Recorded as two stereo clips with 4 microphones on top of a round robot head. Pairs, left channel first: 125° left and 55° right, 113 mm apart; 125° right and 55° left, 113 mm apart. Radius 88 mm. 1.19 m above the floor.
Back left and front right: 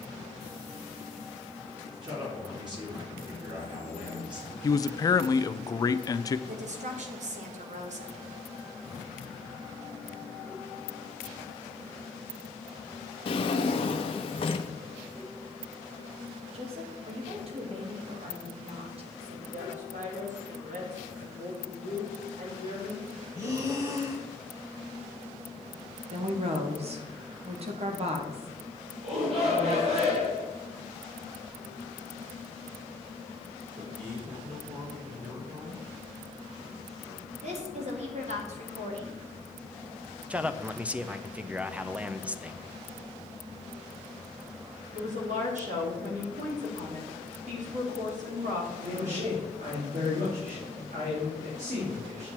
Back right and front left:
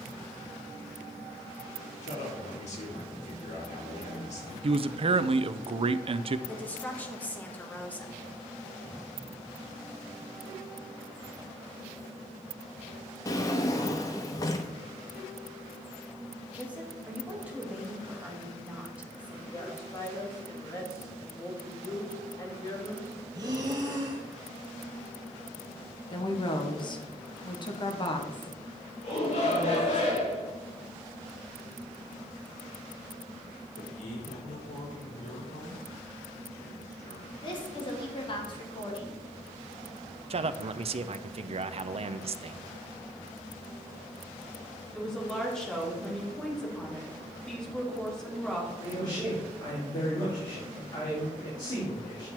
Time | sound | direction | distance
2.0 | a man speaking | 105° right | 4 m
4.6 | a man speaking | 75° left | 0.5 m
6.5 | a woman speaking | 50° right | 1.5 m
13.2 | a drawer | 170° left | 0.7 m
16.5 | a woman speaking | 25° right | 2.5 m
19.5 | a woman speaking | 60° right | 2.5 m
23.3 | breathing | 5° left | 1.1 m
26.1 | a woman speaking | 80° right | 1.6 m
29.0 | a shout | 90° right | 5 m
33.8 | a man speaking | 105° right | 3.5 m
37.4 | a woman speaking | 80° right | 2.5 m
40.3 | a man speaking | 25° left | 0.6 m
45.0 | a woman speaking | 40° right | 3 m
48.8 | a man speaking | 70° right | 3 m